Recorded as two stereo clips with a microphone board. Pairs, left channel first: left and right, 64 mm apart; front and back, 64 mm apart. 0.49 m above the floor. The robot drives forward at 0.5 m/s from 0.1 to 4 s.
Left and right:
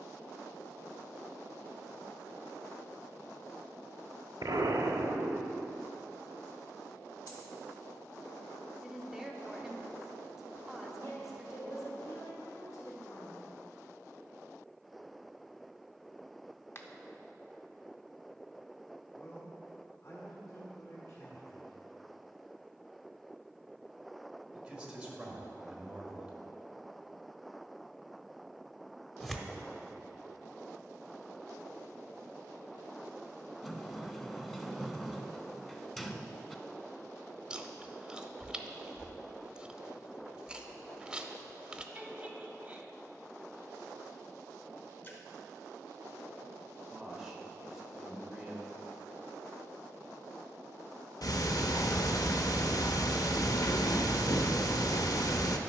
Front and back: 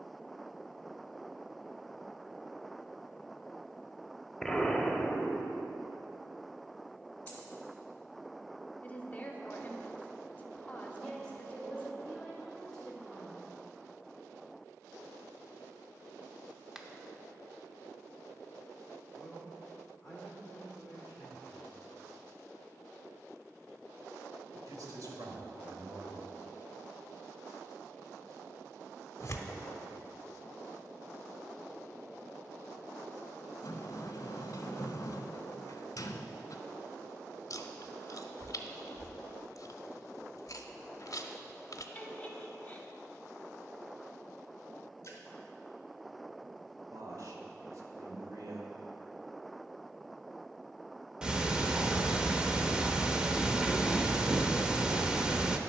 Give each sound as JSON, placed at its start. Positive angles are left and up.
{"t": 4.4, "sound": "an explosion", "azimuth_deg": -85, "distance_m": 0.6}
{"t": 7.3, "sound": "a dropped coin", "azimuth_deg": 65, "distance_m": 2.5}
{"t": 8.8, "sound": "a woman speaking", "azimuth_deg": -20, "distance_m": 0.8}
{"t": 10.9, "sound": "a woman speaking", "azimuth_deg": 80, "distance_m": 2.0}
{"t": 16.8, "sound": "a finger snap", "azimuth_deg": 105, "distance_m": 0.7}
{"t": 19.2, "sound": "a man speaking", "azimuth_deg": 85, "distance_m": 1.7}
{"t": 24.5, "sound": "a man speaking", "azimuth_deg": -165, "distance_m": 1.6}
{"t": 29.2, "sound": "tearing paper", "azimuth_deg": 5, "distance_m": 0.7}
{"t": 33.6, "sound": "a sliding door", "azimuth_deg": 5, "distance_m": 0.6}
{"t": 37.5, "sound": "chewing", "azimuth_deg": -15, "distance_m": 0.6}
{"t": 42.0, "sound": "a giggle", "azimuth_deg": -50, "distance_m": 0.9}
{"t": 45.0, "sound": "a splash", "azimuth_deg": 40, "distance_m": 1.5}
{"t": 46.9, "sound": "a man speaking", "azimuth_deg": -175, "distance_m": 1.4}
{"t": 51.2, "sound": "ticking", "azimuth_deg": 105, "distance_m": 0.5}